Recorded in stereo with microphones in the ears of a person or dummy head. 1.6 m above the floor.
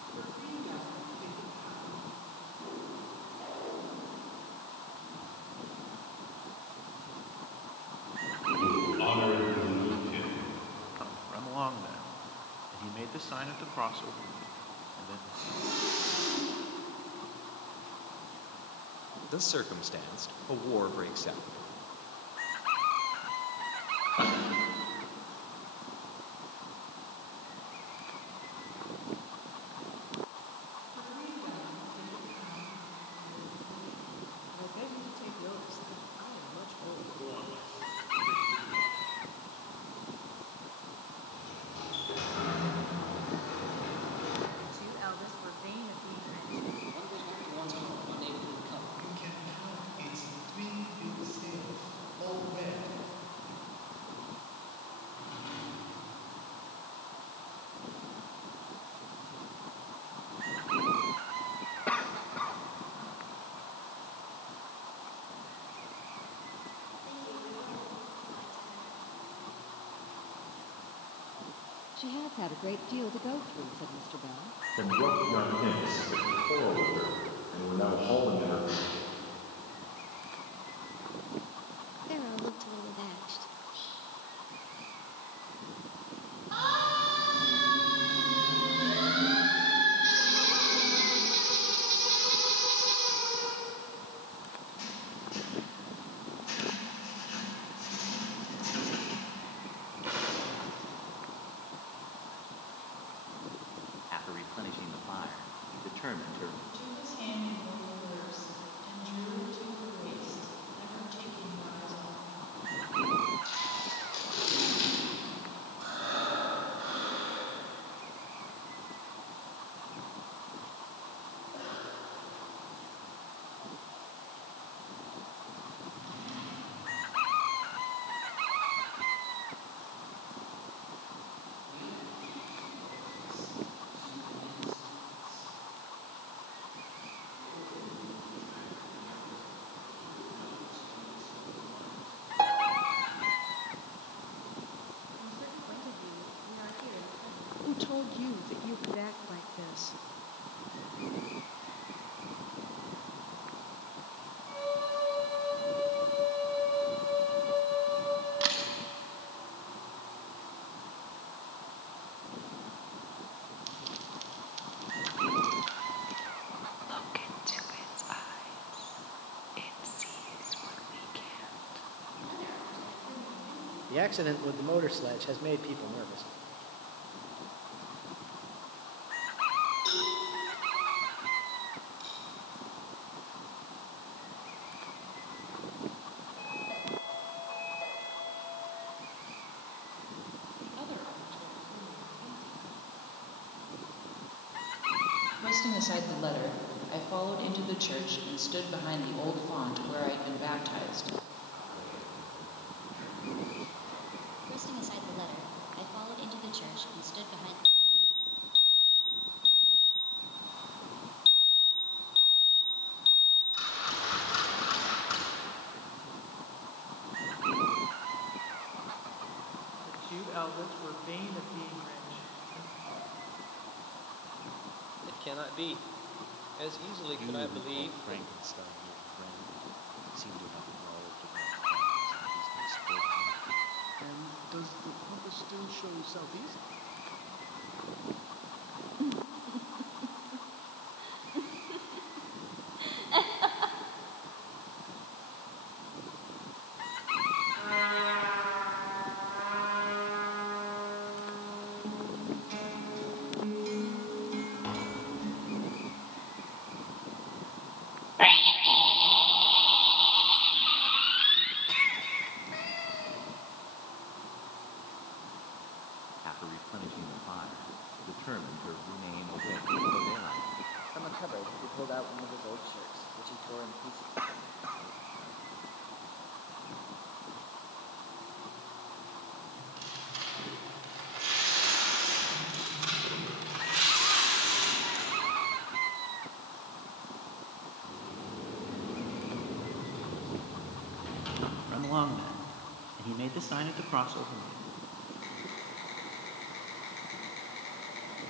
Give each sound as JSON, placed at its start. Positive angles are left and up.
{"t": 0.1, "sound": "a woman speaking", "side_deg": -35, "distance_m": 4.5}
{"t": 2.5, "sound": "a whoosh", "side_deg": 0, "distance_m": 6.0}
{"t": 8.6, "sound": "a man speaking", "side_deg": 45, "distance_m": 5.5}
{"t": 11.0, "sound": "a man speaking", "side_deg": 0, "distance_m": 1.0}
{"t": 15.3, "sound": "a scream", "side_deg": -80, "distance_m": 8.5}
{"t": 19.3, "sound": "a man speaking", "side_deg": 80, "distance_m": 1.0}
{"t": 24.1, "sound": "a thud", "side_deg": 30, "distance_m": 3.5}
{"t": 30.9, "sound": "a woman speaking", "side_deg": -40, "distance_m": 4.5}
{"t": 34.5, "sound": "a woman speaking", "side_deg": 85, "distance_m": 1.7}
{"t": 37.2, "sound": "a man speaking", "side_deg": 10, "distance_m": 3.0}
{"t": 41.3, "sound": "a sliding door", "side_deg": 65, "distance_m": 3.0}
{"t": 44.6, "sound": "a woman speaking", "side_deg": -50, "distance_m": 1.0}
{"t": 46.9, "sound": "a man speaking", "side_deg": -40, "distance_m": 3.5}
{"t": 49.0, "sound": "a man speaking", "side_deg": -50, "distance_m": 5.0}
{"t": 55.1, "sound": "a drawer", "side_deg": 30, "distance_m": 3.5}
{"t": 61.9, "sound": "a cough", "side_deg": 15, "distance_m": 1.5}
{"t": 67.0, "sound": "a woman speaking", "side_deg": 70, "distance_m": 5.5}
{"t": 72.0, "sound": "a woman speaking", "side_deg": 25, "distance_m": 0.6}
{"t": 74.8, "sound": "a man speaking", "side_deg": 55, "distance_m": 2.0}
{"t": 78.7, "sound": "a snare drum", "side_deg": 75, "distance_m": 5.5}
{"t": 82.1, "sound": "a woman speaking", "side_deg": 45, "distance_m": 0.6}
{"t": 83.6, "sound": "whispering", "side_deg": 70, "distance_m": 2.0}
{"t": 86.5, "sound": "a siren", "side_deg": -85, "distance_m": 3.0}
{"t": 90.0, "sound": "a squeak", "side_deg": -45, "distance_m": 7.0}
{"t": 94.8, "sound": "writing", "side_deg": 85, "distance_m": 3.5}
{"t": 100.0, "sound": "a gunshot", "side_deg": -5, "distance_m": 4.0}
{"t": 104.1, "sound": "a man speaking", "side_deg": 15, "distance_m": 1.3}
{"t": 106.6, "sound": "a woman speaking", "side_deg": 35, "distance_m": 7.5}
{"t": 113.5, "sound": "tape being pulled", "side_deg": 70, "distance_m": 5.5}
{"t": 115.8, "sound": "breathing", "side_deg": -70, "distance_m": 8.5}
{"t": 121.4, "sound": "a cough", "side_deg": 60, "distance_m": 3.5}
{"t": 125.9, "sound": "a drawer", "side_deg": -70, "distance_m": 6.5}
{"t": 131.7, "sound": "a man speaking", "side_deg": -75, "distance_m": 6.5}
{"t": 137.4, "sound": "a man speaking", "side_deg": -80, "distance_m": 9.5}
{"t": 142.4, "sound": "a piano", "side_deg": -25, "distance_m": 2.5}
{"t": 145.2, "sound": "a woman speaking", "side_deg": -75, "distance_m": 1.2}
{"t": 147.7, "sound": "a woman speaking", "side_deg": 65, "distance_m": 0.9}
{"t": 154.5, "sound": "a flute", "side_deg": -5, "distance_m": 7.0}
{"t": 158.4, "sound": "a camera shutter", "side_deg": -60, "distance_m": 1.5}
{"t": 163.7, "sound": "frying", "side_deg": -45, "distance_m": 1.4}
{"t": 166.9, "sound": "whispering", "side_deg": 10, "distance_m": 0.7}
{"t": 172.2, "sound": "a woman speaking", "side_deg": -50, "distance_m": 4.5}
{"t": 173.9, "sound": "a man speaking", "side_deg": -50, "distance_m": 0.6}
{"t": 179.8, "sound": "a cowbell", "side_deg": 80, "distance_m": 7.5}
{"t": 182.0, "sound": "a dropped coin", "side_deg": -30, "distance_m": 9.5}
{"t": 186.4, "sound": "a chime", "side_deg": 20, "distance_m": 7.0}
{"t": 190.6, "sound": "a woman speaking", "side_deg": -35, "distance_m": 2.5}
{"t": 195.4, "sound": "a woman speaking", "side_deg": 20, "distance_m": 3.0}
{"t": 201.5, "sound": "a man speaking", "side_deg": -80, "distance_m": 8.5}
{"t": 204.5, "sound": "a woman speaking", "side_deg": -35, "distance_m": 1.8}
{"t": 207.7, "sound": "a fire alarm", "side_deg": 30, "distance_m": 1.1}
{"t": 213.5, "sound": "a whoosh", "side_deg": 80, "distance_m": 8.0}
{"t": 219.9, "sound": "a woman speaking", "side_deg": 15, "distance_m": 1.7}
{"t": 222.8, "sound": "a pop", "side_deg": -55, "distance_m": 7.0}
{"t": 225.1, "sound": "a man speaking", "side_deg": -5, "distance_m": 0.8}
{"t": 227.2, "sound": "a man speaking", "side_deg": -45, "distance_m": 0.7}
{"t": 234.0, "sound": "a man speaking", "side_deg": -55, "distance_m": 0.6}
{"t": 239.0, "sound": "a giggle", "side_deg": -20, "distance_m": 0.6}
{"t": 247.6, "sound": "a trumpet", "side_deg": -60, "distance_m": 7.5}
{"t": 251.8, "sound": "a guitar", "side_deg": -45, "distance_m": 1.9}
{"t": 254.6, "sound": "tapping", "side_deg": 10, "distance_m": 4.0}
{"t": 258.2, "sound": "a scream", "side_deg": 0, "distance_m": 0.7}
{"t": 262.2, "sound": "a cat meowing", "side_deg": 65, "distance_m": 1.8}
{"t": 266.2, "sound": "a man speaking", "side_deg": 25, "distance_m": 0.6}
{"t": 270.9, "sound": "a man speaking", "side_deg": 25, "distance_m": 0.8}
{"t": 274.2, "sound": "a cough", "side_deg": -5, "distance_m": 0.9}
{"t": 279.6, "sound": "tearing paper", "side_deg": -80, "distance_m": 5.0}
{"t": 282.3, "sound": "tearing paper", "side_deg": -65, "distance_m": 4.5}
{"t": 287.8, "sound": "a sliding door", "side_deg": 0, "distance_m": 6.0}
{"t": 291.4, "sound": "a man speaking", "side_deg": -30, "distance_m": 0.8}
{"t": 295.2, "sound": "typing on a keyboard", "side_deg": 65, "distance_m": 7.0}